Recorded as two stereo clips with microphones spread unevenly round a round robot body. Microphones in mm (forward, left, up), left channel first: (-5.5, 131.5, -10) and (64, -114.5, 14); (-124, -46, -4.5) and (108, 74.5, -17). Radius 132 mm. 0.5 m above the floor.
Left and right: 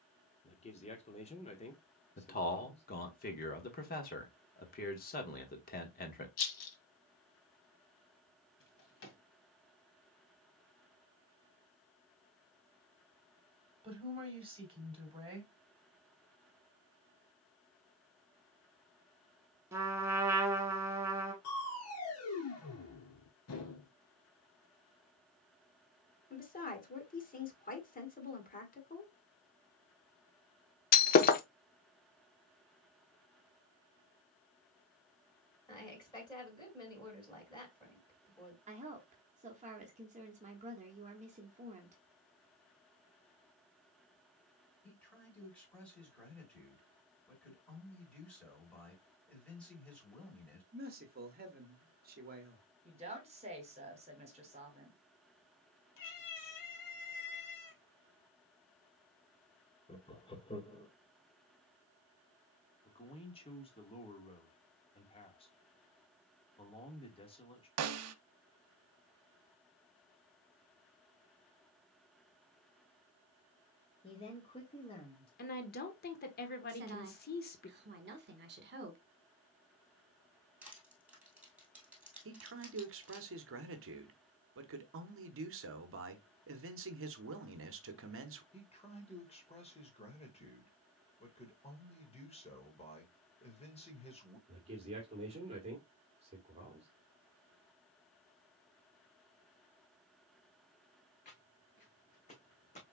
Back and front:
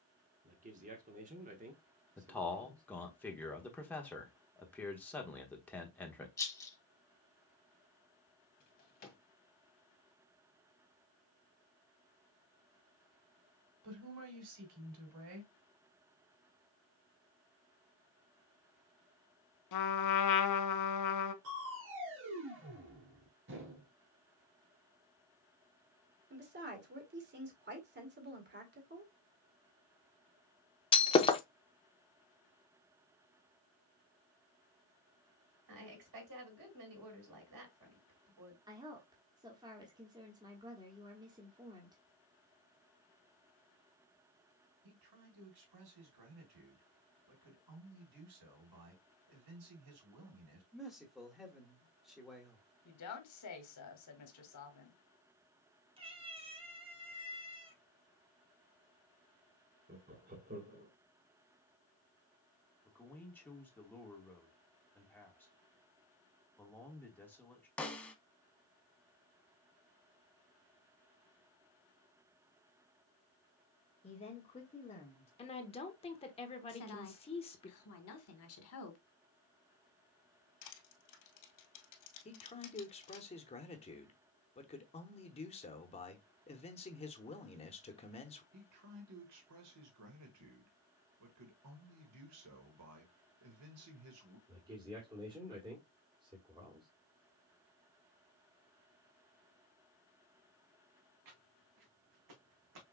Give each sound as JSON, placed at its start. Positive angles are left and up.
{"t": 0.4, "sound": "a man speaking", "azimuth_deg": 65, "distance_m": 1.0}
{"t": 2.2, "sound": "a man speaking", "azimuth_deg": 125, "distance_m": 1.1}
{"t": 6.4, "sound": "a rattle", "azimuth_deg": 130, "distance_m": 1.3}
{"t": 8.6, "sound": "a drawer", "azimuth_deg": 150, "distance_m": 2.0}
{"t": 13.8, "sound": "a woman speaking", "azimuth_deg": 0, "distance_m": 3.0}
{"t": 19.7, "sound": "a trumpet", "azimuth_deg": -150, "distance_m": 0.8}
{"t": 21.4, "sound": "crushing", "azimuth_deg": 75, "distance_m": 1.4}
{"t": 26.3, "sound": "a woman speaking", "azimuth_deg": 65, "distance_m": 1.9}
{"t": 30.9, "sound": "breaking glass", "azimuth_deg": 140, "distance_m": 0.5}
{"t": 35.7, "sound": "a woman speaking", "azimuth_deg": 35, "distance_m": 4.0}
{"t": 38.7, "sound": "a woman speaking", "azimuth_deg": -30, "distance_m": 1.1}
{"t": 44.8, "sound": "a man speaking", "azimuth_deg": 20, "distance_m": 3.5}
{"t": 50.7, "sound": "a man speaking", "azimuth_deg": -55, "distance_m": 1.1}
{"t": 52.9, "sound": "a woman speaking", "azimuth_deg": -140, "distance_m": 1.4}
{"t": 56.0, "sound": "a cat meowing", "azimuth_deg": 100, "distance_m": 2.5}
{"t": 59.9, "sound": "laughter", "azimuth_deg": 55, "distance_m": 1.1}
{"t": 62.9, "sound": "a man speaking", "azimuth_deg": 125, "distance_m": 1.1}
{"t": 67.8, "sound": "a snare drum", "azimuth_deg": -70, "distance_m": 0.5}
{"t": 74.0, "sound": "a woman speaking", "azimuth_deg": 150, "distance_m": 1.2}
{"t": 75.4, "sound": "a woman speaking", "azimuth_deg": 140, "distance_m": 1.1}
{"t": 76.7, "sound": "a woman speaking", "azimuth_deg": -125, "distance_m": 1.2}
{"t": 80.6, "sound": "crushing", "azimuth_deg": -160, "distance_m": 1.9}
{"t": 82.2, "sound": "a man speaking", "azimuth_deg": -90, "distance_m": 0.9}
{"t": 88.5, "sound": "a man speaking", "azimuth_deg": 45, "distance_m": 1.5}
{"t": 94.5, "sound": "a man speaking", "azimuth_deg": -20, "distance_m": 1.5}
{"t": 101.2, "sound": "footsteps", "azimuth_deg": 45, "distance_m": 3.0}